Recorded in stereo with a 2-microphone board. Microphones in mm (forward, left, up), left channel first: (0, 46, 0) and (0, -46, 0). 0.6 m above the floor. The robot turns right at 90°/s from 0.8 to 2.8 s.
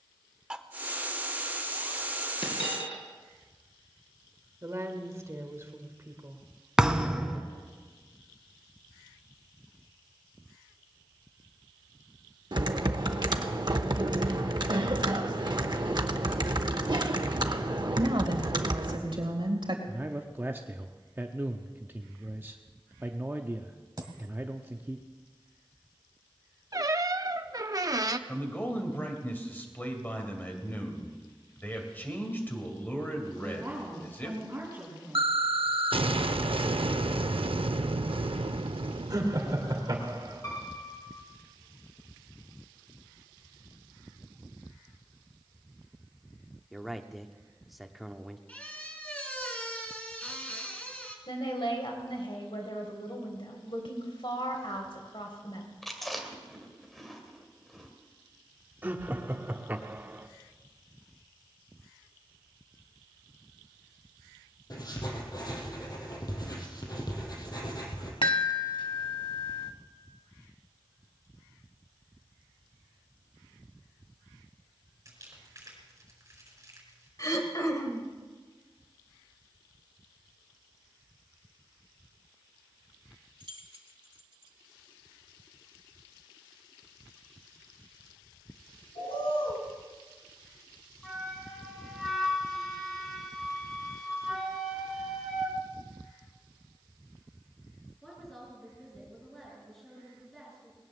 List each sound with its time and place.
0.5 s cutlery clinking: 10° right (ahead or behind), 0.7 m
2.4 s a dropped coin: 75° left, 3 m; by 3.0 s 105° left, 3 m
4.6 s a woman speaking: 35° right (ahead or behind), 1.9 m
6.8 s a thud: 10° right (ahead or behind), 0.9 m
12.5 s typing on a keyboard: 55° right (ahead or behind), 0.9 m
18.0 s a woman speaking: 65° right (ahead or behind), 3 m
19.9 s a man speaking: 25° right (ahead or behind), 0.7 m
24.0 s a dropped coin: 50° right (ahead or behind), 1.5 m
26.7 s a squeak: 40° right (ahead or behind), 0.5 m
28.3 s a man speaking: 20° left (ahead or behind), 2.5 m
33.4 s a woman speaking: 25° right (ahead or behind), 5 m
35.1 s an explosion: 80° right, 0.5 m
39.1 s laughter: 45° right (ahead or behind), 2.5 m
40.4 s a piano: 35° left (ahead or behind), 6 m
46.7 s a man speaking: centre (ahead or behind), 0.9 m
48.5 s a squeak: 15° left (ahead or behind), 2 m
51.3 s a woman speaking: 65° left (ahead or behind), 3 m
55.8 s chewing: centre (ahead or behind), 1.9 m
58.8 s laughter: 20° right (ahead or behind), 1.1 m
64.7 s writing: 45° left (ahead or behind), 3 m
68.2 s a chime: 65° left (ahead or behind), 1.9 m
75.0 s crumpling: 35° right (ahead or behind), 5 m
77.2 s throat clearing: 40° left (ahead or behind), 1.8 m
83.4 s keys jangling: 70° right (ahead or behind), 1.8 m
89.0 s a bird: 85° left, 5 m
91.0 s a flute: centre (ahead or behind), 4.5 m
98.0 s a woman speaking: centre (ahead or behind), 7 m